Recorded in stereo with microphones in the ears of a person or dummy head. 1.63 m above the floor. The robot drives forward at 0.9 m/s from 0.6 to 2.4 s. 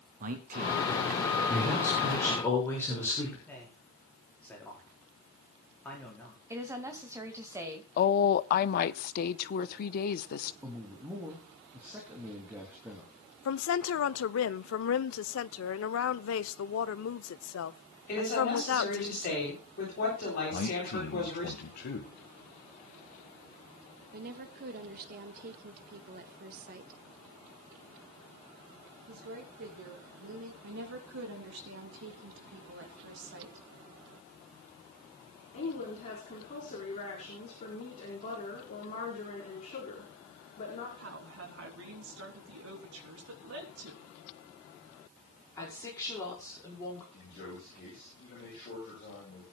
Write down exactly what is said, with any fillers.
nineteen. May that spirit always have a sleep? Nay, said I. I know not. It is unnecessary to say, oh, I might stay two or three days this... A moment more, the second name gasped out. From center unto rim, from rim to center, in a round vase the water moves itself. It is unnecessary to say with what delight Stanford was twenty-two. I never could understand taking to people at first sight. His great figure, looming, I never could understand taking to people at first sight. England has compulsory rations for meat and butter, or margarine and sugar, but not how had Irene started the overtures that led to it. At six shallots and one... In Joe's case, even a shorter time with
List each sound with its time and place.
0.2 s a man speaking: 50° right (ahead or behind), 2.5 m; by 1.4 s 35° right (ahead or behind), 3 m
1.5 s a man speaking: 15° left (ahead or behind), 5 m
3.5 s a man speaking: 10° left (ahead or behind), 4.5 m
6.5 s a woman speaking: 15° right (ahead or behind), 2 m
8.0 s a woman speaking: 45° left (ahead or behind), 0.8 m
10.6 s a man speaking: 10° right (ahead or behind), 2.5 m
13.4 s a woman speaking: 80° left, 0.7 m
18.1 s a woman speaking: 50° left (ahead or behind), 9 m
20.5 s a man speaking: 55° left (ahead or behind), 1.5 m
24.1 s a woman speaking: 55° right (ahead or behind), 1.4 m
29.1 s a woman speaking: 70° right (ahead or behind), 2 m
30.6 s a woman speaking: 70° right (ahead or behind), 3 m
35.5 s a woman speaking: 40° left (ahead or behind), 4.5 m
41.0 s a woman speaking: 75° right (ahead or behind), 3 m
45.6 s a woman speaking: 20° left (ahead or behind), 5 m
47.1 s a man speaking: 45° left (ahead or behind), 9 m